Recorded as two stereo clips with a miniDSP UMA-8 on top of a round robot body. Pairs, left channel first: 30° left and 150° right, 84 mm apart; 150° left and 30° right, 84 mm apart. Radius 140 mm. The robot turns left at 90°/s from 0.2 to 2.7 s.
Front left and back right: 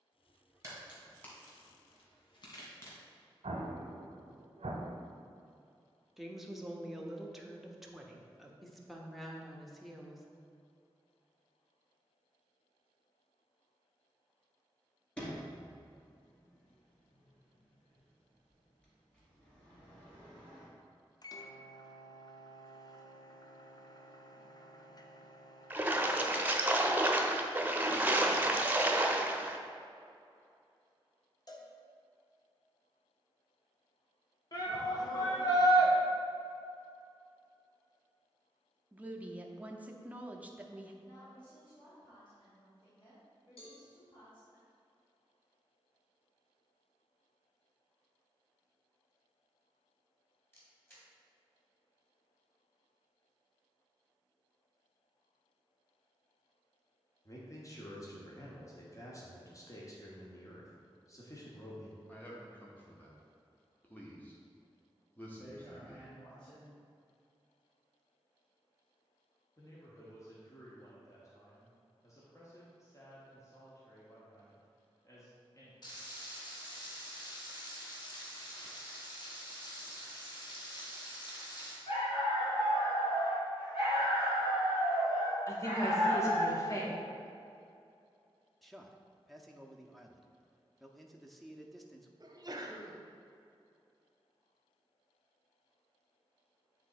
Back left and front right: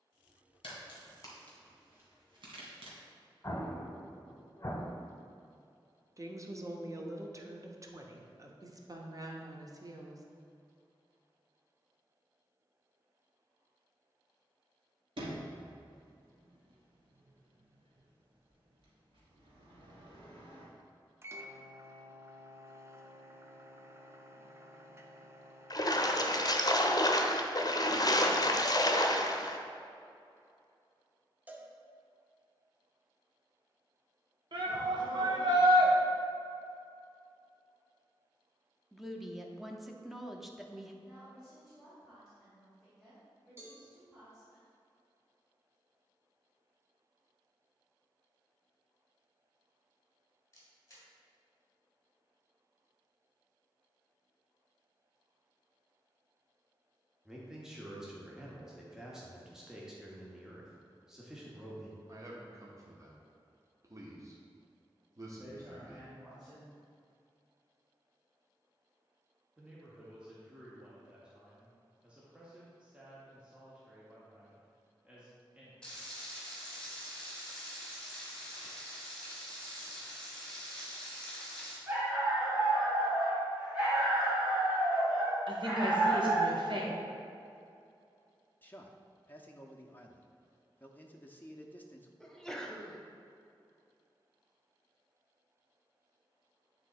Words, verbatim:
Gings was only a little turd of twenty. A He spun round on his heels. Gloody at once acknowledged that we Now listen to our part unknown figure repeat two parts. Un- Make things sure as to their animals, they fasten them to stakes driven in the earth. Sufficient rope being... I haven't come for that. Please, listen Raise to your me. hand, Watson. The neighborhood was a dreary one at that time, as oppressive, sad, and solitary by night as any... I think I see it in your face. Shot, passing over the island, fell into the sea at a distance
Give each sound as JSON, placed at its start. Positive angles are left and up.
{"t": 0.6, "sound": "a crack", "azimuth_deg": 155, "distance_m": 1.8}
{"t": 3.4, "sound": "an explosion", "azimuth_deg": -150, "distance_m": 0.6}
{"t": 6.2, "sound": "a woman speaking", "azimuth_deg": -65, "distance_m": 1.1}
{"t": 8.6, "sound": "a woman speaking", "azimuth_deg": -60, "distance_m": 1.2}
{"t": 15.2, "sound": "a sliding door", "azimuth_deg": -45, "distance_m": 2.0}
{"t": 21.2, "sound": "a microwave", "azimuth_deg": 15, "distance_m": 0.8}
{"t": 25.7, "sound": "a splash", "azimuth_deg": 145, "distance_m": 0.8}
{"t": 31.5, "sound": "a cowbell", "azimuth_deg": 30, "distance_m": 1.2}
{"t": 34.5, "sound": "a shout", "azimuth_deg": -10, "distance_m": 1.9}
{"t": 38.9, "sound": "a woman speaking", "azimuth_deg": -115, "distance_m": 0.8}
{"t": 41.0, "sound": "a woman speaking", "azimuth_deg": 55, "distance_m": 2.5}
{"t": 43.6, "sound": "a cowbell", "azimuth_deg": 35, "distance_m": 1.9}
{"t": 50.5, "sound": "a camera shutter", "azimuth_deg": 95, "distance_m": 2.5}
{"t": 57.2, "sound": "a man speaking", "azimuth_deg": 50, "distance_m": 1.3}
{"t": 62.1, "sound": "a man speaking", "azimuth_deg": -30, "distance_m": 1.2}
{"t": 65.4, "sound": "a man speaking", "azimuth_deg": 50, "distance_m": 2.0}
{"t": 69.6, "sound": "a man speaking", "azimuth_deg": 40, "distance_m": 1.5}
{"t": 75.8, "sound": "frying", "azimuth_deg": 70, "distance_m": 1.8}
{"t": 81.9, "sound": "a dog barking", "azimuth_deg": 45, "distance_m": 2.0}
{"t": 85.5, "sound": "a woman speaking", "azimuth_deg": -25, "distance_m": 1.8}
{"t": 88.6, "sound": "a man speaking", "azimuth_deg": 120, "distance_m": 0.8}
{"t": 92.2, "sound": "a sneeze", "azimuth_deg": -130, "distance_m": 1.2}